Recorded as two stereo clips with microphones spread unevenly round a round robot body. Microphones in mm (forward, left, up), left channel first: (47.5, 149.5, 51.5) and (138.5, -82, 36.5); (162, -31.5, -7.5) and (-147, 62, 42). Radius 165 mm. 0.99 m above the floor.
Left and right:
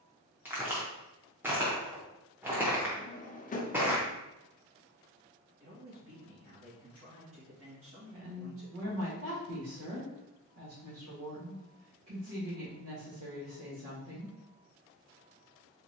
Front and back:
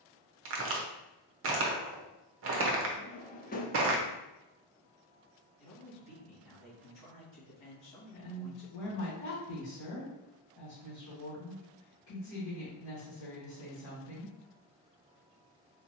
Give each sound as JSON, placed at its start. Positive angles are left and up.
{"t": 0.5, "sound": "a crack", "azimuth_deg": -145, "distance_m": 0.7}
{"t": 3.0, "sound": "a drawer", "azimuth_deg": 50, "distance_m": 0.6}
{"t": 5.6, "sound": "a man speaking", "azimuth_deg": -40, "distance_m": 1.8}
{"t": 8.1, "sound": "a woman speaking", "azimuth_deg": -50, "distance_m": 1.5}